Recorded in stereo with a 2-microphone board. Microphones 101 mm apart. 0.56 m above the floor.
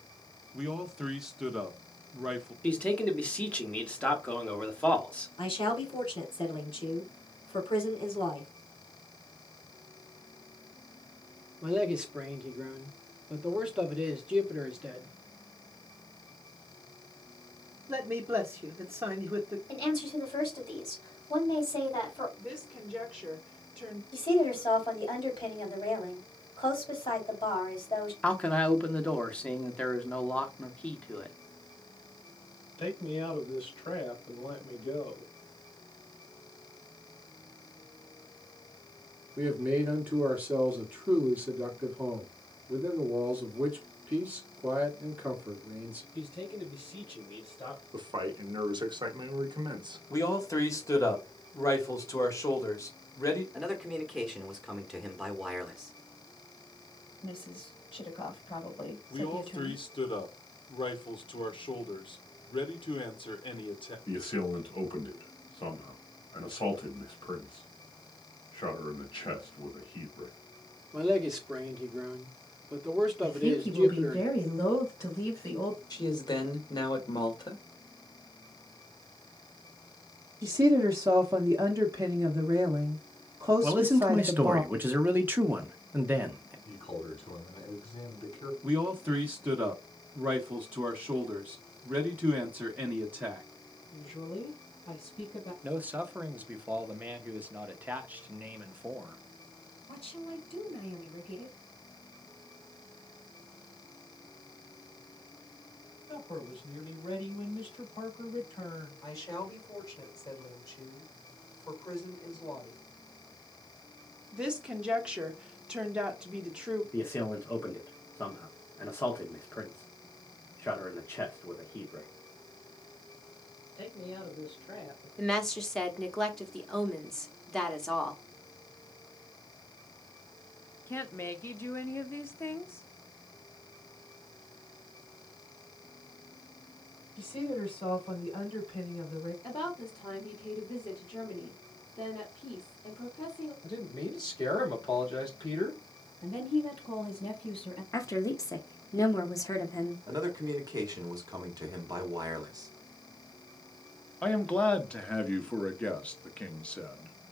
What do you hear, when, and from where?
0.5 s a man speaking: 5° right (ahead or behind), 0.7 m
2.6 s a man speaking: 10° left (ahead or behind), 1.0 m
5.4 s a woman speaking: 60° left (ahead or behind), 1.9 m
11.6 s a man speaking: 10° right (ahead or behind), 1.0 m
17.9 s a man speaking: 20° right (ahead or behind), 0.9 m
19.7 s a woman speaking: 45° left (ahead or behind), 3.5 m
22.4 s a woman speaking: 10° left (ahead or behind), 1.4 m
24.1 s a woman speaking: 50° left (ahead or behind), 3 m
28.2 s a man speaking: 10° left (ahead or behind), 0.8 m
32.8 s a man speaking: 60° left (ahead or behind), 2.5 m
39.4 s a man speaking: 15° right (ahead or behind), 1.6 m
46.1 s a man speaking: 45° left (ahead or behind), 2.5 m
47.9 s a man speaking: 50° right (ahead or behind), 0.9 m
50.1 s a man speaking: 30° left (ahead or behind), 1.4 m
53.5 s a man speaking: 5° right (ahead or behind), 1.2 m
57.2 s a woman speaking: 55° left (ahead or behind), 3 m
59.1 s a man speaking: 55° left (ahead or behind), 1.2 m
64.1 s a man speaking: 50° left (ahead or behind), 2.5 m
70.9 s a man speaking: 5° right (ahead or behind), 1.0 m
73.2 s a woman speaking: 35° left (ahead or behind), 3 m
75.9 s a man speaking: 40° left (ahead or behind), 1.5 m
80.4 s a woman speaking: 30° right (ahead or behind), 0.7 m
83.6 s a man speaking: 20° right (ahead or behind), 0.6 m
86.7 s a man speaking: 65° left (ahead or behind), 3 m
88.6 s a man speaking: 20° right (ahead or behind), 0.8 m
93.9 s a woman speaking: 70° left (ahead or behind), 3 m
95.6 s a man speaking: 15° right (ahead or behind), 0.7 m
99.9 s a woman speaking: 65° left (ahead or behind), 3 m
106.1 s a man speaking: 55° left (ahead or behind), 2.5 m
109.0 s a woman speaking: 40° left (ahead or behind), 2.5 m
114.3 s a woman speaking: 10° right (ahead or behind), 1.1 m
116.9 s a man speaking: 25° left (ahead or behind), 0.9 m
123.8 s a man speaking: 50° left (ahead or behind), 2 m
125.2 s a woman speaking: 5° left (ahead or behind), 0.9 m
130.9 s a woman speaking: 25° left (ahead or behind), 0.6 m
137.2 s a woman speaking: 55° left (ahead or behind), 3 m
139.4 s a woman speaking: 40° left (ahead or behind), 2.0 m
143.6 s a man speaking: 45° left (ahead or behind), 2.5 m
146.2 s a woman speaking: 65° left (ahead or behind), 3 m
147.9 s a woman speaking: 35° left (ahead or behind), 0.7 m
150.1 s a man speaking: 40° right (ahead or behind), 1.2 m
154.2 s a man speaking: 10° left (ahead or behind), 0.7 m